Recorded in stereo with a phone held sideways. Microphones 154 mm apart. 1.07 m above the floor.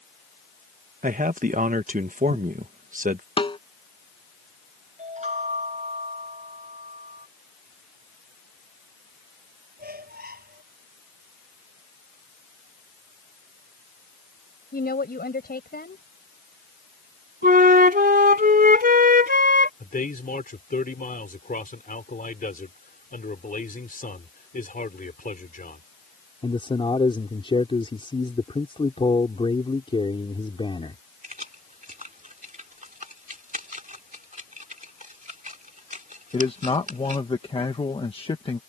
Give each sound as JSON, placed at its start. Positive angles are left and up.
{"t": 1.0, "sound": "a man speaking", "side_deg": -60}
{"t": 3.4, "sound": "a snare drum", "side_deg": 35}
{"t": 5.0, "sound": "a chime", "side_deg": -50}
{"t": 9.8, "sound": "a squeak", "side_deg": -75}
{"t": 14.7, "sound": "a woman speaking", "side_deg": 85}
{"t": 17.4, "sound": "a flute", "side_deg": -70}
{"t": 19.8, "sound": "a man speaking", "side_deg": 65}
{"t": 26.4, "sound": "a man speaking", "side_deg": 35}
{"t": 31.2, "sound": "keys jangling", "side_deg": -55}
{"t": 36.3, "sound": "a man speaking", "side_deg": 35}